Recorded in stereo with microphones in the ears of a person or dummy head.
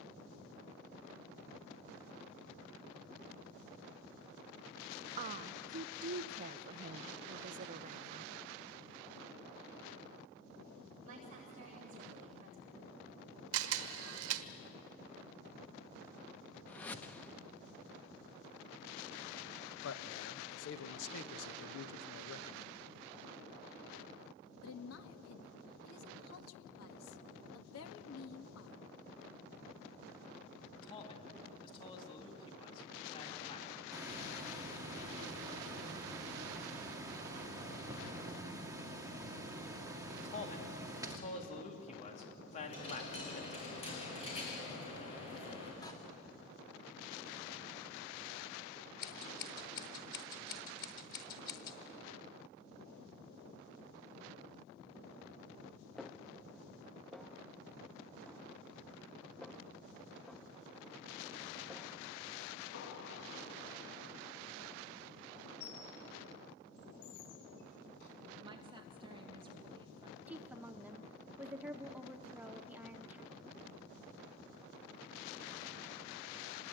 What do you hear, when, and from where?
5.2 s a woman speaking: 50° right (ahead or behind), 0.7 m
11.0 s a woman speaking: 50° right (ahead or behind), 7 m
13.5 s a camera shutter: 70° right (ahead or behind), 1.2 m
16.7 s a whoosh: 5° left (ahead or behind), 1.1 m
19.8 s a man speaking: 85° left, 1.2 m
24.6 s a woman speaking: 80° left, 1.7 m
30.8 s a man speaking: 35° left (ahead or behind), 3 m
33.9 s a hiss: 25° right (ahead or behind), 1.9 m
40.2 s a man speaking: 35° left (ahead or behind), 3 m
42.7 s a dropped coin: 30° left (ahead or behind), 7 m
45.8 s a door slam: 15° left (ahead or behind), 2.5 m
49.0 s scissors: 25° left (ahead or behind), 2 m
56.0 s a snare drum: centre (ahead or behind), 0.7 m
62.7 s an explosion: 55° left (ahead or behind), 2 m
65.6 s a squeak: 65° left (ahead or behind), 7 m
68.4 s a woman speaking: 30° right (ahead or behind), 2.5 m
70.3 s a woman speaking: 5° right (ahead or behind), 0.9 m